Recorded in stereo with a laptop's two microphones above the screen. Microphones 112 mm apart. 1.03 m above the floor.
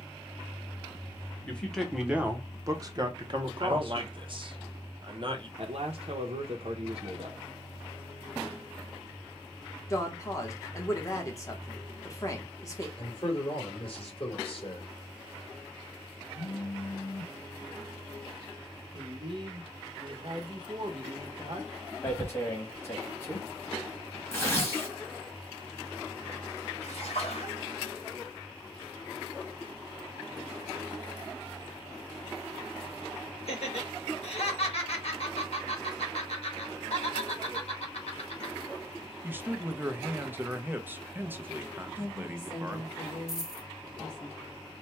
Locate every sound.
1.4 s a man speaking: 15° left (ahead or behind), 1.0 m; by 4.0 s 55° right (ahead or behind), 1.4 m
3.6 s a man speaking: 50° right (ahead or behind), 1.1 m
5.6 s a man speaking: 65° right (ahead or behind), 0.7 m
9.9 s a woman speaking: 30° left (ahead or behind), 1.0 m
13.0 s a man speaking: 55° left (ahead or behind), 2.5 m
16.4 s a phone buzzing: 55° left (ahead or behind), 0.6 m
18.9 s a man speaking: 45° right (ahead or behind), 1.1 m
22.0 s tearing paper: 20° left (ahead or behind), 1.4 m
26.8 s a splash: 65° left (ahead or behind), 2 m
33.5 s laughter: 65° left (ahead or behind), 1.7 m
39.2 s a man speaking: 20° right (ahead or behind), 0.7 m
41.8 s a woman speaking: 45° left (ahead or behind), 1.6 m
43.3 s a dropped coin: 5° right (ahead or behind), 1.1 m